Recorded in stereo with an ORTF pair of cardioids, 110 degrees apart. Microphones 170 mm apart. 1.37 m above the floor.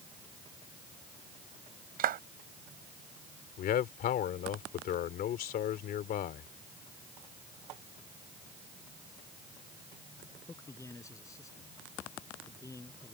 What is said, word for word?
We have power enough, but there are no stars nearby. Tokugan is his assistant, the being of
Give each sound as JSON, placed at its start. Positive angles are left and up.
{"t": 2.0, "sound": "a clap", "azimuth_deg": -60}
{"t": 3.6, "sound": "a man speaking", "azimuth_deg": 65}
{"t": 10.5, "sound": "a man speaking", "azimuth_deg": 20}